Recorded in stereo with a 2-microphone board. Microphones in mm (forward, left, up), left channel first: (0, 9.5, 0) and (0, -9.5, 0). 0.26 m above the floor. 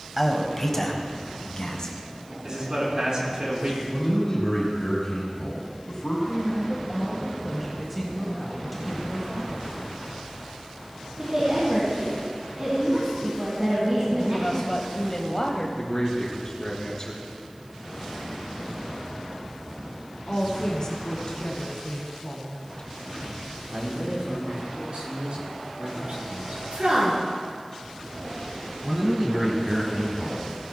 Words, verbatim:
Oh, Peter. Gasp. Is this but a passing fit of weak? Well, it was a very irritating call. If they ever do, it must be for a better reason than that. That's what food and water. The grace digger is the correct answer. All things equal together in the fall. I live for my courses, from. Well, it was a very irritating call.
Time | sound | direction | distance
0.2 | a man speaking | 5° right (ahead or behind) | 1.4 m
2.4 | a man speaking | 40° right (ahead or behind) | 3.5 m
3.9 | a man speaking | 35° left (ahead or behind) | 4.5 m
6.3 | a woman speaking | centre (ahead or behind) | 1.5 m
11.2 | a woman speaking | 40° right (ahead or behind) | 2.5 m
14.3 | a woman speaking | 25° left (ahead or behind) | 1.1 m
15.8 | a man speaking | 35° left (ahead or behind) | 3 m
20.3 | a woman speaking | 40° left (ahead or behind) | 2.5 m
23.7 | a man speaking | 65° right (ahead or behind) | 4 m
26.7 | a woman speaking | 75° right (ahead or behind) | 3.5 m
28.8 | a man speaking | 15° right (ahead or behind) | 1.3 m